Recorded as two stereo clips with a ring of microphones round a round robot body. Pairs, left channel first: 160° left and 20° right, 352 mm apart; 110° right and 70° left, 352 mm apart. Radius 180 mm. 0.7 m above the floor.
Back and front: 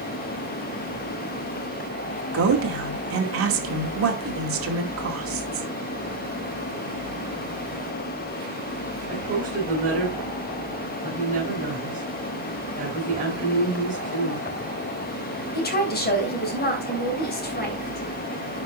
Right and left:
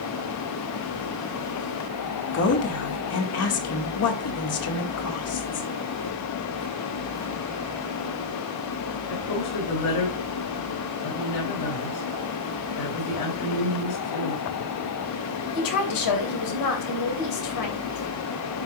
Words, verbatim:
Go down and ask him what the instrument costs. I posted the letter, but he never dies. That was the afternoon he was killed. He tried to show that he was not in the least frightened.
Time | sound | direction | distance
2.3 | a woman speaking | 70° right | 2.5 m
9.1 | a woman speaking | 90° right | 5 m
15.5 | a woman speaking | 140° right | 3 m